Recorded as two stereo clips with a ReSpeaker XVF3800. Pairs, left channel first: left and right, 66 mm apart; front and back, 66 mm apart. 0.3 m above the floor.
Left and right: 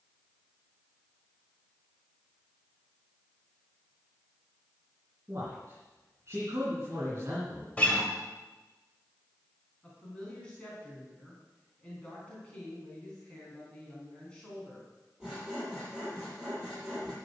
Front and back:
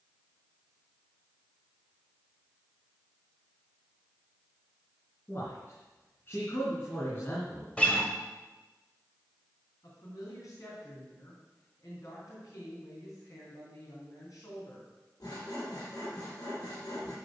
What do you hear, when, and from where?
5.3 s a man speaking: 45° right, 3.5 m
7.8 s a guitar: 50° left, 1.6 m
9.8 s a woman speaking: 20° left, 3.5 m
15.2 s sawing: 10° right, 5 m